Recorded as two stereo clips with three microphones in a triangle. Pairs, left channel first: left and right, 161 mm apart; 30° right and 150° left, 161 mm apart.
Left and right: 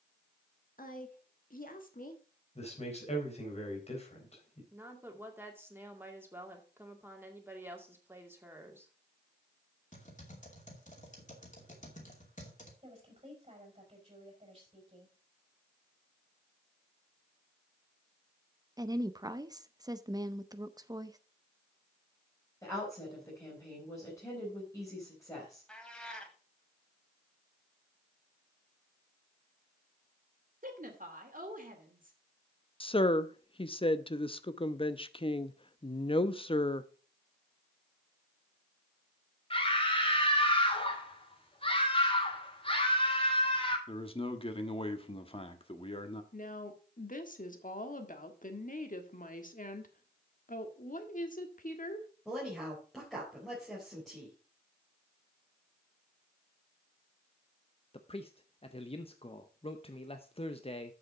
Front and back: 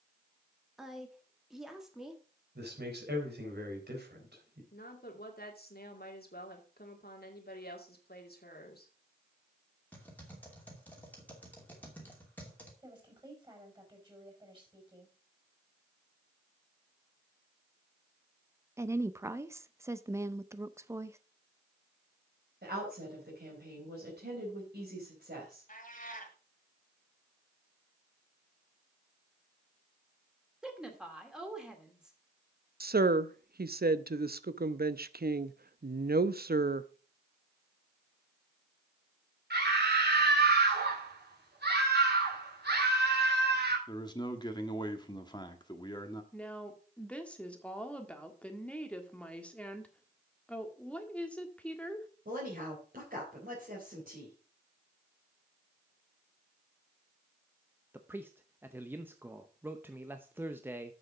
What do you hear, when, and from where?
0.8 s a woman speaking: 65° left, 2.0 m
2.5 s a man speaking: 140° left, 3.5 m
4.7 s a woman speaking: 15° right, 2.5 m
9.9 s typing on a keyboard: 50° left, 2.5 m
12.8 s a woman speaking: 145° right, 5 m
18.8 s a woman speaking: 145° right, 0.5 m
22.6 s a woman speaking: 160° left, 3.5 m
25.7 s a cat meowing: 5° left, 1.8 m
30.6 s a woman speaking: 125° right, 2.5 m
32.8 s a woman speaking: 140° left, 0.6 m
39.5 s a scream: 145° left, 3 m
43.9 s a man speaking: 35° left, 1.3 m
46.3 s a woman speaking: 50° left, 1.5 m
52.2 s a woman speaking: 175° left, 3.5 m
57.9 s a man speaking: 80° left, 0.7 m